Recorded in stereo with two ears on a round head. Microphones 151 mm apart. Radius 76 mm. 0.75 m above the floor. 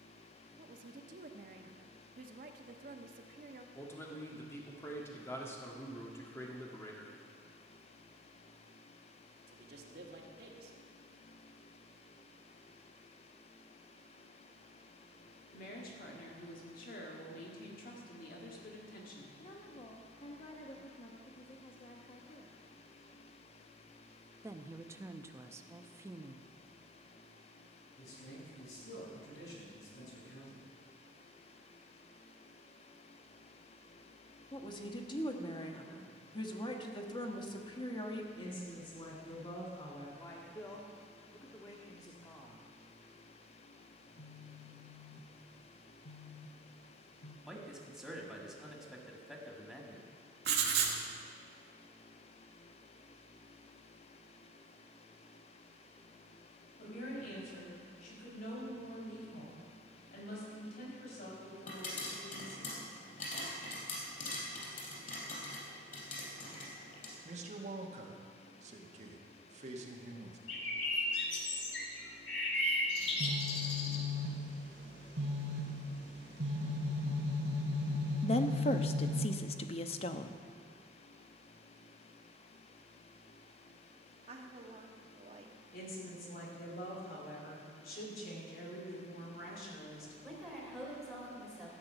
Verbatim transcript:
What was he to do with Merengumer, whose right to the throne was superior? Ultimately, the people prayed to the goddess Naruru to create a liberator. So they just live like pigs. The marriage partner who is mature will maintain trust in the other's good intention. Wonderful. I'm glad I work with Mother because it has what I tried here. Then he returned to us, all fuming. This strength is still a tradition in Spencer County. What was he to do with Merengumer, whose right to the throne was superior? Instincts like the above, however. Why, Bill, look at the way things have gone. Quite disconcerted by this unexpected effect of the magnet. When Miriam answered, she could no more leave home, and must content herself with the Lord's Mister Walker, said Kate, facing him with me. Then first it ceases to be a stone. I have a lot of light. Incidents like the above, however, should change every bit more rationalist. With that, Ho himself in the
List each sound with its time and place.
0.6 s a woman speaking: 55° right (ahead or behind), 0.9 m
3.8 s a man speaking: 15° left (ahead or behind), 1.5 m
9.5 s a man speaking: 65° right (ahead or behind), 1.8 m
15.5 s a woman speaking: 55° left (ahead or behind), 1.7 m
19.4 s a woman speaking: 35° left (ahead or behind), 0.9 m
24.4 s a woman speaking: 15° right (ahead or behind), 0.5 m
28.0 s a man speaking: 85° left, 5 m
34.5 s a woman speaking: 30° left (ahead or behind), 1.2 m
38.4 s a woman speaking: 30° left (ahead or behind), 2 m
40.2 s a man speaking: 25° left (ahead or behind), 1.2 m
44.0 s a phone buzzing: 75° left (ahead or behind), 0.7 m
47.5 s a man speaking: centre (ahead or behind), 1.6 m
50.5 s writing: 70° right (ahead or behind), 1.6 m
56.8 s a woman speaking: 65° left (ahead or behind), 5.5 m
61.7 s a pop: 55° left (ahead or behind), 3.5 m
67.2 s a man speaking: 45° right (ahead or behind), 1.4 m
70.5 s a bird: 75° left (ahead or behind), 2 m
73.0 s a phone buzzing: 80° right, 3 m
78.2 s a woman speaking: 40° left (ahead or behind), 0.7 m
84.3 s a woman speaking: 35° right (ahead or behind), 1.1 m
85.7 s a woman speaking: 55° left (ahead or behind), 3 m
90.2 s a woman speaking: centre (ahead or behind), 3.5 m